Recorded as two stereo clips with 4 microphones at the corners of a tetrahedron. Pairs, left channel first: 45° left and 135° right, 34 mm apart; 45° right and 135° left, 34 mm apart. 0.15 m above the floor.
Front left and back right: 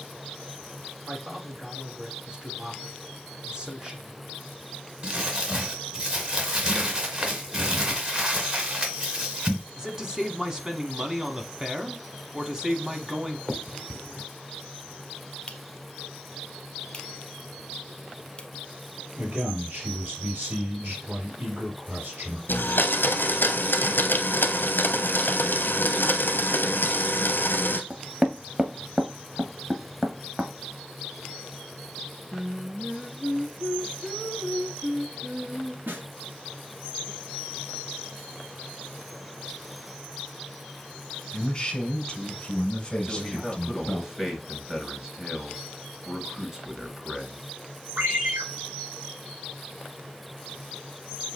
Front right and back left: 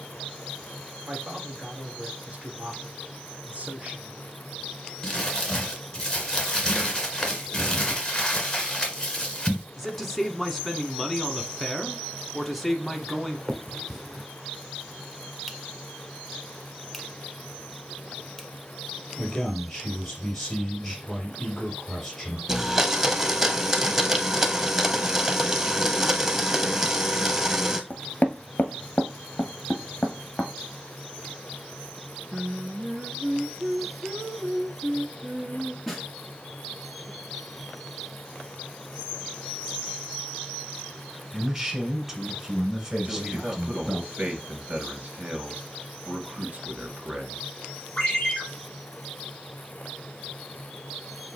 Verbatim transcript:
My father got over it, Mister Moffat, and so should you. Is it to save my spending money on the fare, or to save my going... Again, she was besieged by eager questions. I'm ashamed to look you in the face. So he did not put all faith in veterans' tales, or recruits with their prey.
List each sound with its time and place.
1.0 s a man speaking: 165° left, 2.0 m
5.0 s crumpling: 105° right, 1.9 m
9.8 s a man speaking: 140° right, 1.0 m
13.5 s a finger snap: 65° left, 0.8 m
19.2 s a man speaking: 120° right, 3.5 m
22.5 s a blender: 65° left, 0.9 m
27.9 s knocking: 75° right, 1.3 m
32.3 s singing: 160° left, 1.1 m
35.9 s a snare drum: 130° right, 1.9 m
41.3 s a man speaking: 90° left, 1.7 m
43.0 s a man speaking: 150° left, 2.5 m
48.0 s a ringtone: 110° right, 4 m